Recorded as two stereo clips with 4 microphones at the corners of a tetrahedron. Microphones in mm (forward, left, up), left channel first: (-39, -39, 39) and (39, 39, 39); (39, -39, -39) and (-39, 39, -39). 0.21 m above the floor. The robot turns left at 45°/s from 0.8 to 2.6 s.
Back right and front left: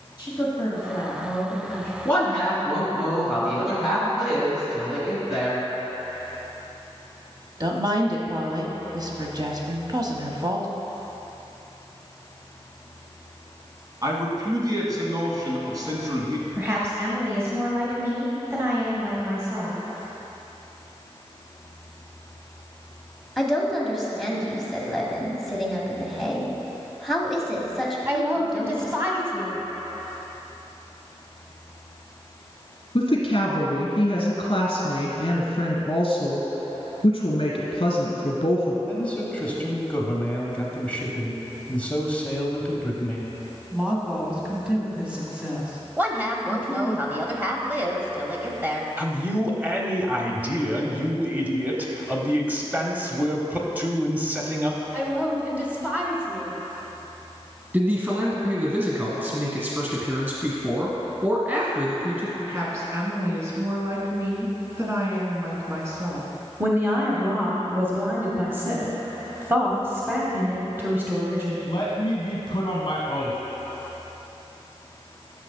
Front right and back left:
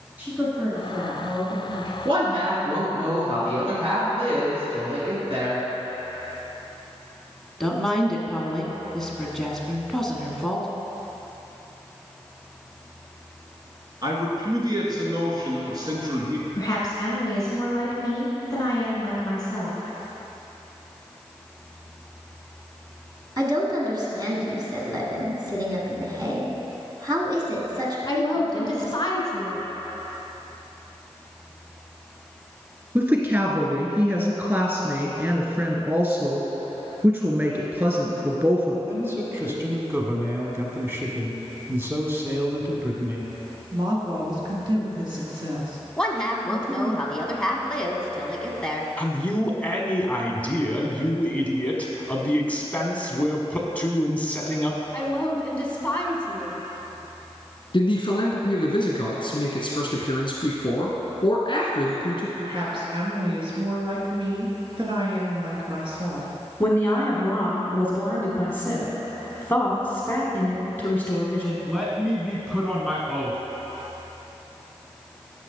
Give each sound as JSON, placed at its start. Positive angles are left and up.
{"t": 0.2, "sound": "a woman speaking", "azimuth_deg": -160, "distance_m": 1.8}
{"t": 2.0, "sound": "a woman speaking", "azimuth_deg": 155, "distance_m": 2.5}
{"t": 7.6, "sound": "a woman speaking", "azimuth_deg": 40, "distance_m": 1.2}
{"t": 14.0, "sound": "a man speaking", "azimuth_deg": 95, "distance_m": 1.8}
{"t": 16.5, "sound": "a woman speaking", "azimuth_deg": -10, "distance_m": 1.4}
{"t": 23.4, "sound": "a woman speaking", "azimuth_deg": 135, "distance_m": 1.7}
{"t": 28.1, "sound": "a woman speaking", "azimuth_deg": -15, "distance_m": 1.5}
{"t": 33.0, "sound": "a woman speaking", "azimuth_deg": -160, "distance_m": 1.9}
{"t": 38.9, "sound": "a man speaking", "azimuth_deg": 165, "distance_m": 1.2}
{"t": 43.7, "sound": "a woman speaking", "azimuth_deg": 120, "distance_m": 1.8}
{"t": 46.0, "sound": "a woman speaking", "azimuth_deg": 20, "distance_m": 1.0}
{"t": 49.0, "sound": "a man speaking", "azimuth_deg": 5, "distance_m": 1.0}
{"t": 54.9, "sound": "a woman speaking", "azimuth_deg": 5, "distance_m": 1.4}
{"t": 57.7, "sound": "a man speaking", "azimuth_deg": -25, "distance_m": 1.6}
{"t": 62.4, "sound": "a woman speaking", "azimuth_deg": 105, "distance_m": 2.0}
{"t": 66.6, "sound": "a woman speaking", "azimuth_deg": 0, "distance_m": 1.1}
{"t": 71.7, "sound": "a man speaking", "azimuth_deg": -145, "distance_m": 1.3}